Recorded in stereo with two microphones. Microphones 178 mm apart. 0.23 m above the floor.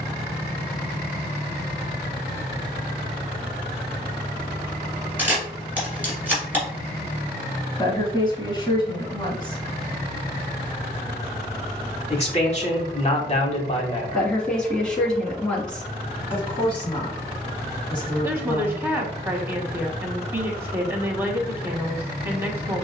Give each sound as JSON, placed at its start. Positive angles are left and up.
{"t": 5.2, "sound": "a camera shutter", "side_deg": -10, "distance_m": 2.5}
{"t": 7.8, "sound": "a woman speaking", "side_deg": 25, "distance_m": 1.5}
{"t": 12.1, "sound": "a man speaking", "side_deg": 40, "distance_m": 1.3}
{"t": 14.1, "sound": "a woman speaking", "side_deg": 5, "distance_m": 1.9}
{"t": 16.3, "sound": "a woman speaking", "side_deg": 25, "distance_m": 2.0}
{"t": 18.2, "sound": "a woman speaking", "side_deg": -15, "distance_m": 1.1}